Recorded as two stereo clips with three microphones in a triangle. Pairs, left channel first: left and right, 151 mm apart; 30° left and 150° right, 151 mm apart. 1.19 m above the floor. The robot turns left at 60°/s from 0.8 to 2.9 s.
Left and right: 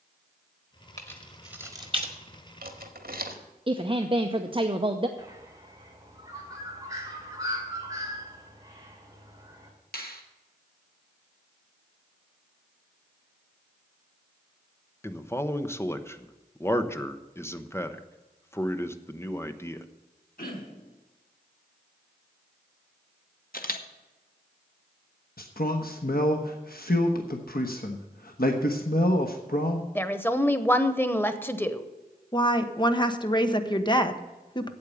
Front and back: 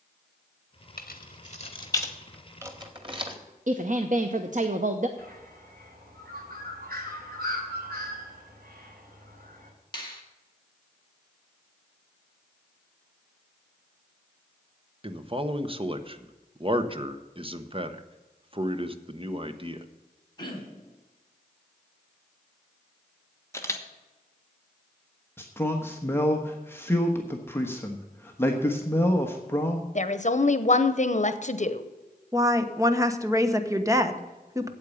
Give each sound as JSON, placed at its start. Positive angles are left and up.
{"t": 1.0, "sound": "keys jangling", "azimuth_deg": 20, "distance_m": 1.6}
{"t": 3.7, "sound": "a woman speaking", "azimuth_deg": -140, "distance_m": 0.8}
{"t": 5.2, "sound": "a bird", "azimuth_deg": -160, "distance_m": 3.0}
{"t": 9.9, "sound": "a finger snap", "azimuth_deg": 90, "distance_m": 1.6}
{"t": 15.0, "sound": "a man speaking", "azimuth_deg": 160, "distance_m": 0.9}
{"t": 20.4, "sound": "throat clearing", "azimuth_deg": 90, "distance_m": 3.0}
{"t": 23.5, "sound": "a camera shutter", "azimuth_deg": 100, "distance_m": 1.2}
{"t": 25.4, "sound": "a man speaking", "azimuth_deg": 105, "distance_m": 1.1}
{"t": 29.9, "sound": "a woman speaking", "azimuth_deg": 20, "distance_m": 0.8}
{"t": 32.3, "sound": "a woman speaking", "azimuth_deg": 145, "distance_m": 1.0}